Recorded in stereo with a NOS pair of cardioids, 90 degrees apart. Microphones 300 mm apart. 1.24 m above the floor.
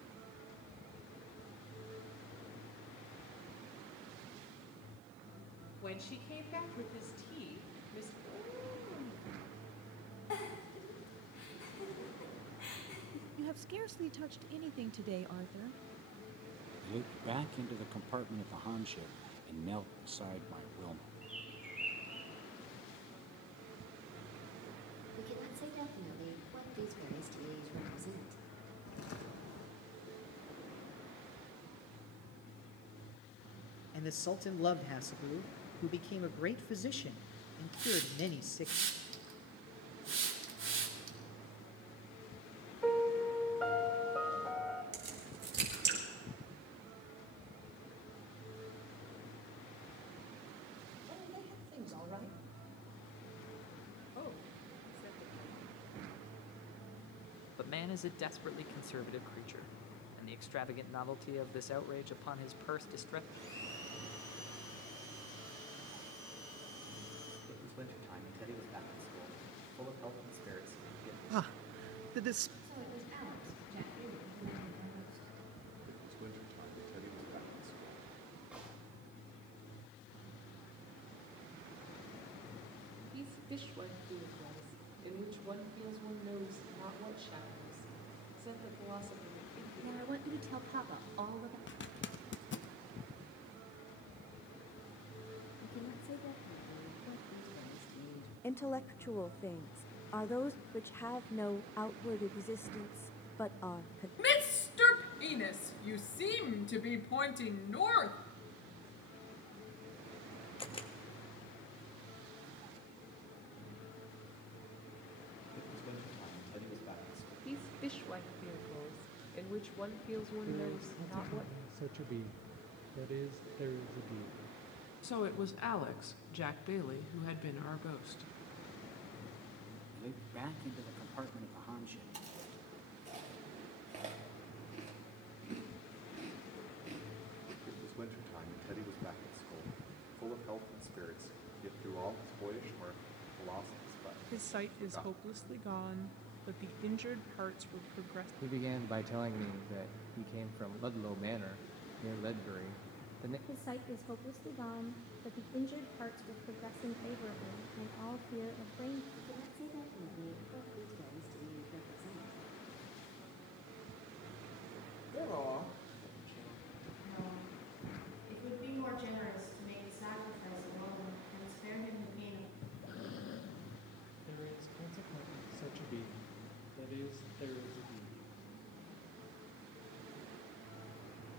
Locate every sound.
5.8 s a woman speaking: 30° left, 3.5 m
8.2 s a cat meowing: 15° left, 8 m
10.3 s a giggle: 55° left, 6 m
13.4 s a woman speaking: 55° right, 0.5 m
16.8 s a man speaking: 20° right, 0.6 m
21.2 s a bird: 5° right, 5 m
25.2 s a woman speaking: 50° right, 4.5 m
28.9 s footsteps: 55° left, 4 m
33.9 s a man speaking: 45° left, 0.9 m
37.7 s a hiss: 40° right, 2.5 m
42.8 s a piano: straight ahead, 4.5 m
44.9 s a crack: 35° right, 5 m
51.1 s a man speaking: 20° right, 5.5 m
54.1 s a woman speaking: 35° left, 1.6 m
57.6 s a man speaking: 65° left, 0.8 m
63.3 s a blender: 10° left, 8.5 m
67.5 s a man speaking: 10° right, 4.5 m
71.3 s a man speaking: 55° right, 0.5 m
72.6 s a woman speaking: 30° right, 8.5 m
75.9 s a man speaking: 40° right, 4 m
78.5 s a gunshot: 5° right, 9 m
83.1 s a woman speaking: 15° right, 5 m
89.8 s a woman speaking: 30° right, 2 m
91.7 s a zipper: 40° left, 1.1 m
95.6 s a woman speaking: 60° left, 1.7 m
98.4 s a woman speaking: 10° left, 0.6 m
104.2 s a shout: 40° left, 1.1 m
110.6 s a camera shutter: 20° left, 1.2 m
115.5 s a man speaking: 20° left, 7 m
117.5 s a woman speaking: 5° left, 1.9 m
120.5 s a man speaking: 35° right, 0.9 m
125.0 s a woman speaking: 65° left, 1.4 m
129.9 s a man speaking: 5° right, 1.9 m
132.1 s chewing: 25° right, 2.5 m
137.7 s a man speaking: 10° right, 3 m
144.3 s a woman speaking: 35° right, 0.6 m
148.4 s a man speaking: 15° right, 1.0 m
153.5 s a woman speaking: 10° left, 1.2 m
159.2 s a woman speaking: straight ahead, 3 m
165.1 s a woman speaking: 15° left, 3.5 m
167.0 s a woman speaking: 40° left, 10 m
172.6 s breathing: 45° left, 0.7 m
174.3 s a man speaking: 25° left, 2.5 m